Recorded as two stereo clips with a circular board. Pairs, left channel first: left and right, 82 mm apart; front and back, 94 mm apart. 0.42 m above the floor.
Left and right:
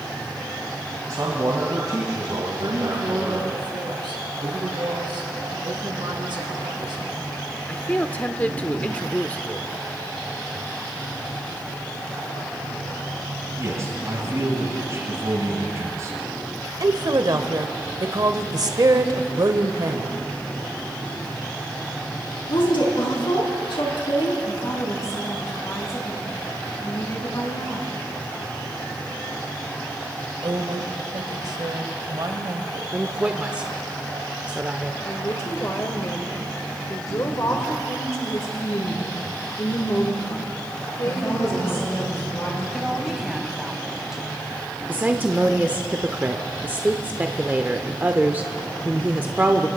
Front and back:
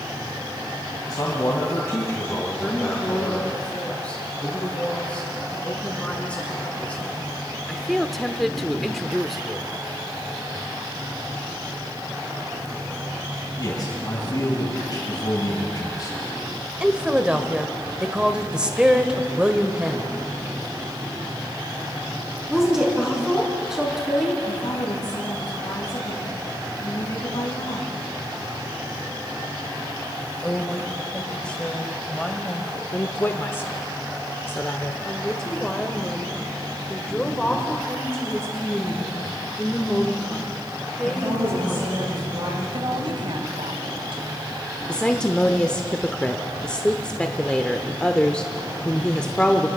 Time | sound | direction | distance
1.1 | a man speaking | 45° right | 2.5 m
2.6 | a woman speaking | 75° right | 3.5 m
7.7 | a man speaking | 85° left | 0.8 m
13.6 | a man speaking | 45° right | 8.5 m
16.8 | a woman speaking | 100° right | 1.3 m
22.5 | a woman speaking | 95° left | 4.5 m
24.5 | a woman speaking | 45° left | 3.5 m
30.4 | a woman speaking | 80° right | 1.7 m
32.9 | a man speaking | 35° right | 0.8 m
35.0 | a woman speaking | 75° left | 1.8 m
41.0 | a woman speaking | 150° left | 10 m
42.7 | a woman speaking | 175° right | 2 m
44.9 | a woman speaking | 65° right | 1.0 m